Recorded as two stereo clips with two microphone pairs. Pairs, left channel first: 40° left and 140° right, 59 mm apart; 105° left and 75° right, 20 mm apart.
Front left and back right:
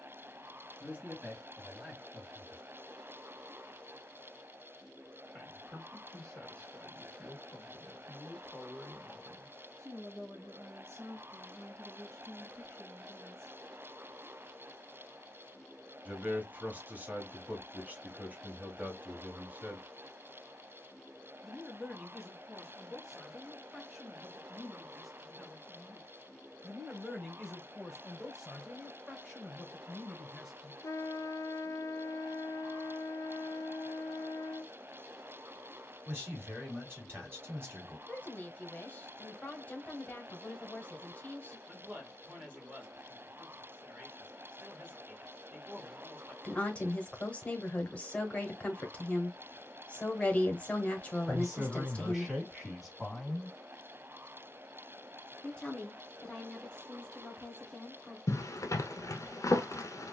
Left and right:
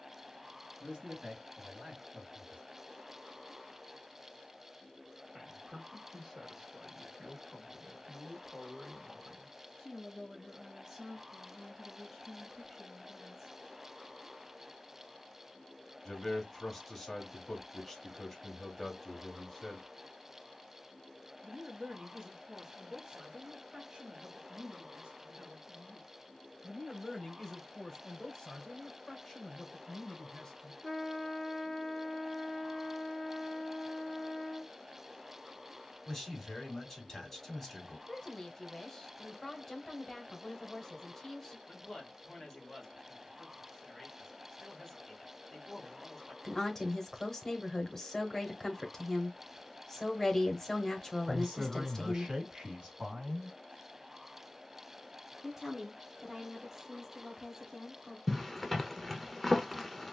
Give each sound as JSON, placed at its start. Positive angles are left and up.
{"t": 0.8, "sound": "a man speaking", "azimuth_deg": -95, "distance_m": 1.9}
{"t": 5.3, "sound": "a man speaking", "azimuth_deg": -20, "distance_m": 1.5}
{"t": 9.8, "sound": "a woman speaking", "azimuth_deg": -165, "distance_m": 1.8}
{"t": 16.1, "sound": "a man speaking", "azimuth_deg": -170, "distance_m": 1.1}
{"t": 21.4, "sound": "a man speaking", "azimuth_deg": -60, "distance_m": 1.4}
{"t": 26.6, "sound": "a man speaking", "azimuth_deg": 145, "distance_m": 1.3}
{"t": 30.8, "sound": "a trumpet", "azimuth_deg": 20, "distance_m": 0.7}
{"t": 36.0, "sound": "a man speaking", "azimuth_deg": -175, "distance_m": 2.5}
{"t": 38.1, "sound": "a woman speaking", "azimuth_deg": 75, "distance_m": 1.0}
{"t": 41.7, "sound": "a man speaking", "azimuth_deg": 170, "distance_m": 1.8}
{"t": 46.4, "sound": "a woman speaking", "azimuth_deg": 85, "distance_m": 1.0}
{"t": 51.3, "sound": "a man speaking", "azimuth_deg": -60, "distance_m": 2.0}
{"t": 55.4, "sound": "a woman speaking", "azimuth_deg": -10, "distance_m": 1.0}
{"t": 58.3, "sound": "a zipper", "azimuth_deg": 20, "distance_m": 0.8}